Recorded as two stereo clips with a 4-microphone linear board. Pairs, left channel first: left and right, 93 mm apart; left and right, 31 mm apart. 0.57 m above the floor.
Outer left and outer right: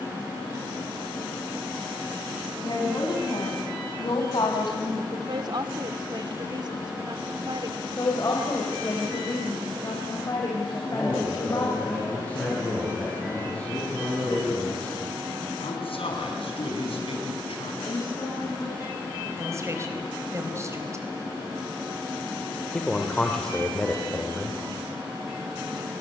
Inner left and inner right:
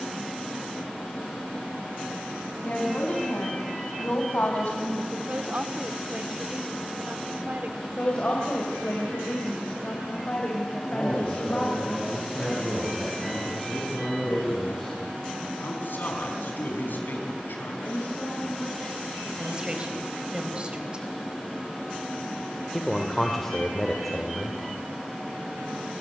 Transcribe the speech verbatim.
There really has. No flowers for me. So it also reflects the ease, not clarity. So it also reflects the ease, not clarity. And it's remarkable. Outside, students speak of demonstration demonstrates. People unconsciously admit it, Stanley.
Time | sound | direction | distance
2.6 | a woman speaking | 50° left (ahead or behind) | 5 m
5.3 | a woman speaking | 50° right (ahead or behind) | 1.5 m
8.0 | a woman speaking | 35° left (ahead or behind) | 3.5 m
10.9 | a man speaking | 15° left (ahead or behind) | 7 m
15.6 | a man speaking | 80° left | 5 m
17.8 | a woman speaking | 45° left (ahead or behind) | 9 m
19.4 | a woman speaking | 30° right (ahead or behind) | 3.5 m
22.7 | a man speaking | 10° left (ahead or behind) | 1.8 m